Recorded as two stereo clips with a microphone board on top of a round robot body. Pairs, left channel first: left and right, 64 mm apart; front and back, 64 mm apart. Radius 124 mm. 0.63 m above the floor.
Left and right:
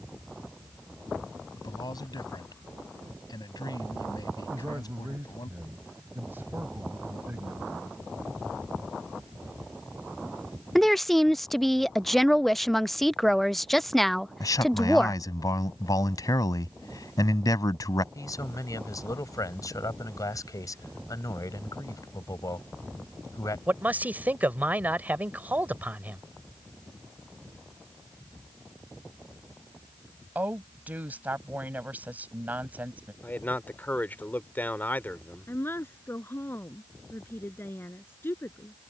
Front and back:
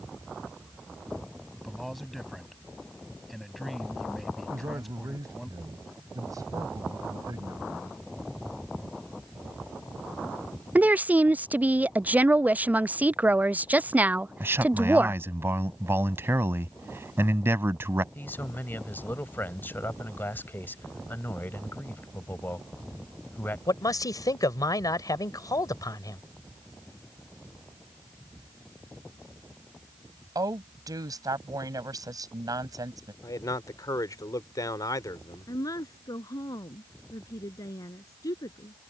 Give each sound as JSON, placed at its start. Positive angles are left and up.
{"t": 1.6, "sound": "a man speaking", "azimuth_deg": 90}
{"t": 4.5, "sound": "a man speaking", "azimuth_deg": -150}
{"t": 10.8, "sound": "a woman speaking", "azimuth_deg": 175}
{"t": 14.4, "sound": "a man speaking", "azimuth_deg": 125}
{"t": 18.1, "sound": "a man speaking", "azimuth_deg": 60}
{"t": 23.7, "sound": "a man speaking", "azimuth_deg": -25}
{"t": 30.4, "sound": "a woman speaking", "azimuth_deg": -155}
{"t": 33.2, "sound": "a man speaking", "azimuth_deg": 30}
{"t": 35.5, "sound": "a woman speaking", "azimuth_deg": 35}